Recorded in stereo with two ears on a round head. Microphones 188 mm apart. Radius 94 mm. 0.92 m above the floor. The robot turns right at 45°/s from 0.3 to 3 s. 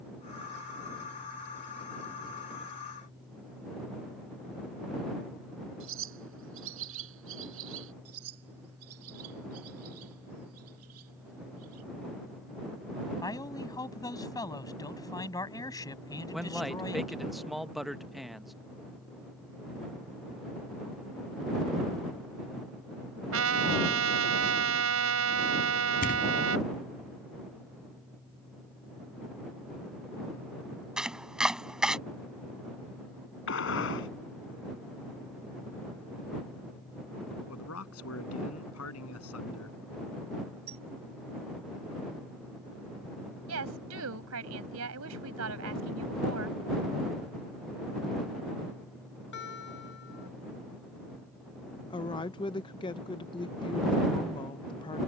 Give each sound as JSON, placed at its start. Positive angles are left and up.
{"t": 5.8, "sound": "a bird", "side_deg": -70}
{"t": 8.1, "sound": "a bird", "side_deg": -80}
{"t": 13.2, "sound": "a man speaking", "side_deg": 20}
{"t": 16.3, "sound": "a man speaking", "side_deg": 0}
{"t": 23.3, "sound": "a trumpet", "side_deg": -75}
{"t": 26.0, "sound": "a thud", "side_deg": 45}
{"t": 31.0, "sound": "chopping", "side_deg": -5}
{"t": 33.5, "sound": "a gunshot", "side_deg": 65}
{"t": 37.5, "sound": "a man speaking", "side_deg": 85}
{"t": 40.7, "sound": "a squeak", "side_deg": -30}
{"t": 43.5, "sound": "a woman speaking", "side_deg": -80}
{"t": 49.3, "sound": "a guitar", "side_deg": 55}
{"t": 51.9, "sound": "a woman speaking", "side_deg": 20}